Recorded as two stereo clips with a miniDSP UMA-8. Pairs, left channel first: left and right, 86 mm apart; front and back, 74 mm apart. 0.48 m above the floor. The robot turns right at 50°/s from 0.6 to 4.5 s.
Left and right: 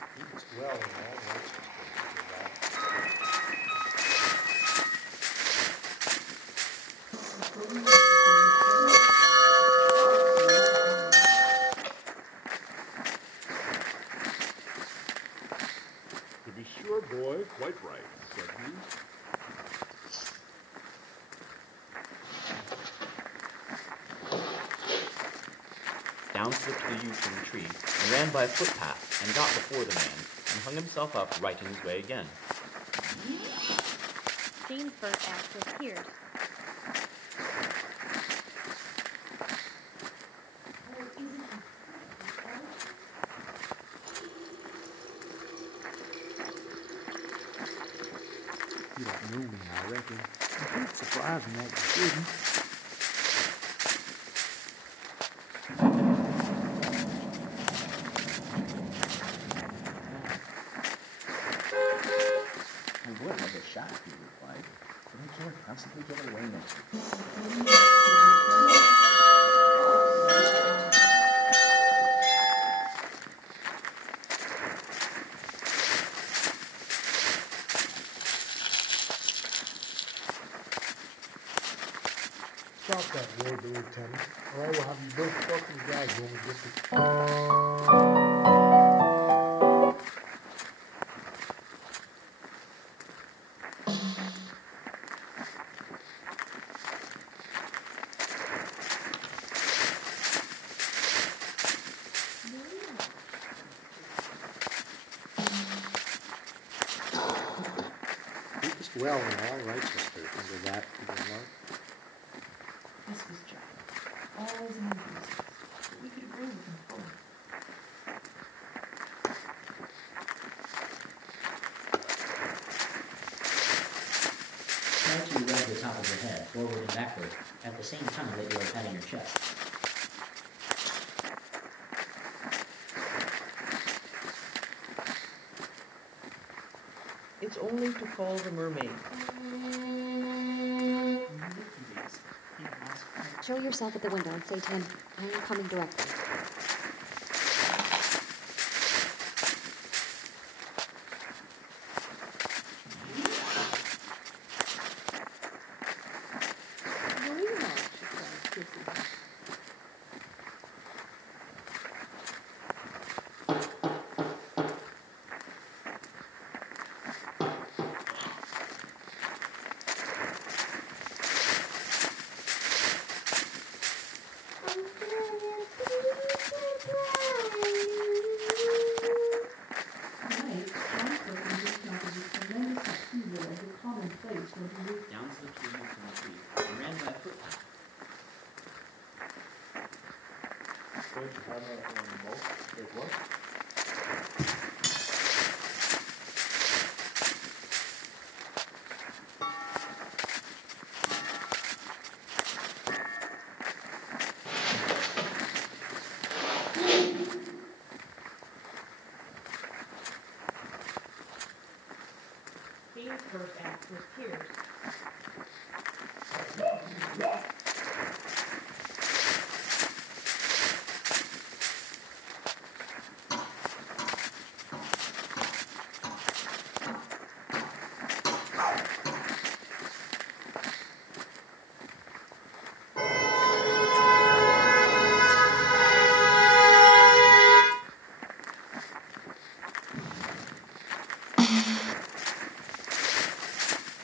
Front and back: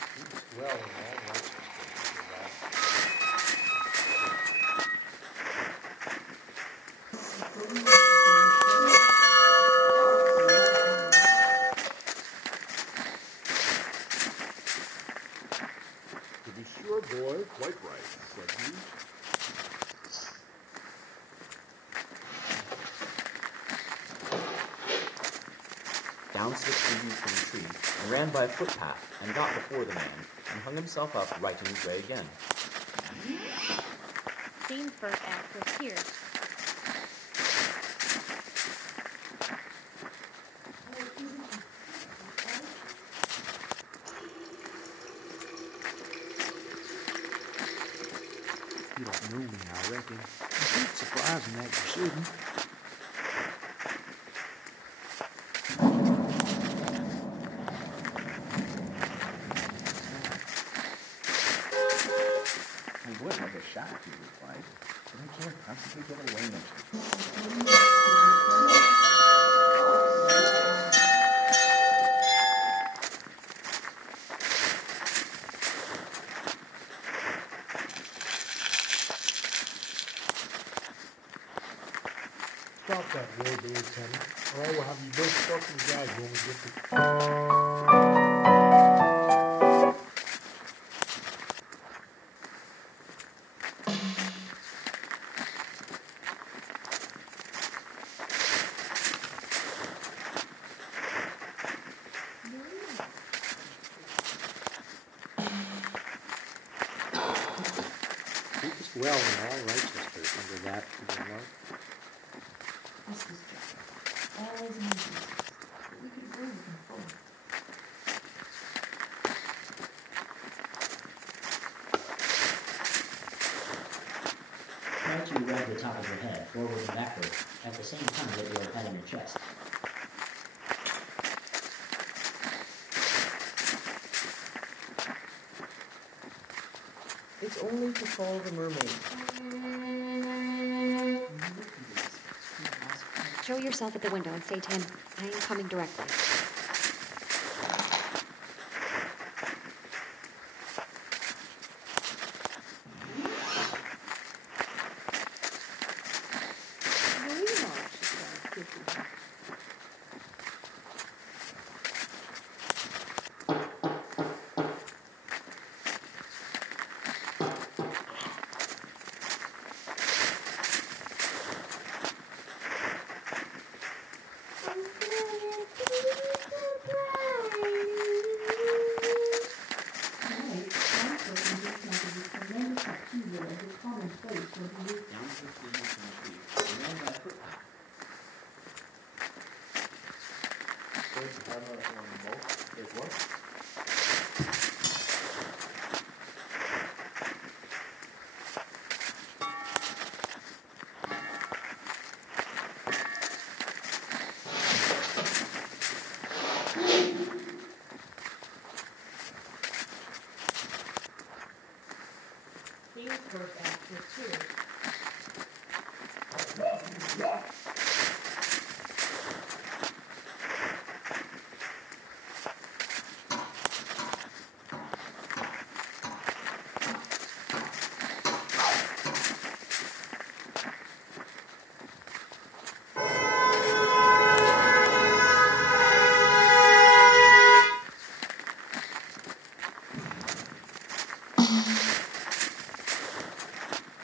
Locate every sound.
0.2 s a man speaking: 55° left, 2.5 m; by 2.6 s 155° left, 2.5 m
2.8 s a ringtone: 50° right, 6.5 m; by 5.0 s 40° left, 6.5 m
7.1 s a chime: 45° right, 0.9 m
11.8 s dripping: 25° left, 3 m
16.5 s a man speaking: 155° left, 1.1 m
19.9 s chewing: 10° left, 3.5 m
22.2 s footsteps: 50° left, 9 m; by 25.1 s 60° left, 7 m
24.1 s a drawer: 80° left, 1.1 m
26.3 s a man speaking: 20° left, 1.4 m
33.0 s a zipper: 105° right, 2 m
34.7 s a woman speaking: 50° right, 0.7 m
40.8 s a woman speaking: 15° right, 8 m
44.0 s a running tap: 85° right, 3 m
49.0 s a man speaking: 115° left, 0.7 m
55.7 s a door slam: 15° right, 2.0 m
61.7 s a car horn: 20° right, 5 m
63.0 s a man speaking: 120° left, 3 m
66.9 s a chime: 25° left, 9 m
77.9 s crumpling: 100° left, 1.4 m
82.8 s a man speaking: 50° right, 1.6 m
86.9 s a piano: 90° right, 1.0 m
93.9 s a snare drum: 90° right, 2.5 m
99.1 s a dropped coin: 80° left, 1.2 m
102.4 s a woman speaking: 50° left, 8.5 m
105.4 s a snare drum: 120° left, 1.7 m
107.1 s a cough: 110° left, 1.4 m
108.6 s a man speaking: 165° right, 1.2 m
113.1 s a woman speaking: 15° right, 4 m
119.2 s chopping: 70° left, 0.9 m
125.0 s a man speaking: straight ahead, 7.5 m
130.8 s keys jangling: 125° left, 1.1 m
137.4 s a woman speaking: 15° right, 1.6 m
139.1 s a violin: 50° right, 6.5 m
141.3 s a woman speaking: 10° left, 4 m
143.4 s a woman speaking: 80° left, 1.1 m
147.6 s a pop: 25° right, 2.5 m
152.8 s a zipper: 35° right, 9.5 m
157.2 s a woman speaking: 60° left, 1.4 m
163.5 s hammering: 5° right, 7.5 m
168.1 s a zipper: 75° right, 6 m
174.6 s singing: 135° left, 1.3 m
180.3 s a woman speaking: straight ahead, 6 m
185.1 s a man speaking: 10° right, 6.5 m
186.6 s dishes clattering: 160° right, 1.8 m
191.2 s hammering: 20° left, 8 m
194.8 s dishes clattering: 5° left, 4.5 m
199.4 s a clunk: 120° left, 1.4 m
204.4 s footsteps: 10° left, 6.5 m; by 207.3 s 15° right, 9 m
206.8 s a shout: 20° left, 2 m
212.9 s a woman speaking: 25° left, 8.5 m
216.3 s a dog barking: 15° right, 7 m
223.3 s tapping: 45° left, 6.5 m
228.6 s a dog barking: 35° right, 1.9 m
233.0 s a car horn: 60° left, 7 m
239.9 s an explosion: 55° left, 4.5 m
241.4 s a snare drum: straight ahead, 0.8 m